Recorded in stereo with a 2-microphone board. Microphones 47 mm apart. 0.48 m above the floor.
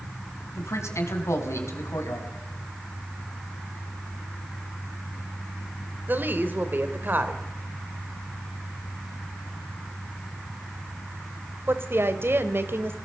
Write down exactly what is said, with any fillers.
The prince entered boldly into the courtyard. The leaves will be at the cottage. What's the idea in making us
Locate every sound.
0.6 s a man speaking: 75° left (ahead or behind), 4 m
6.1 s a woman speaking: 40° right (ahead or behind), 2.5 m
11.7 s a woman speaking: 55° right (ahead or behind), 1.9 m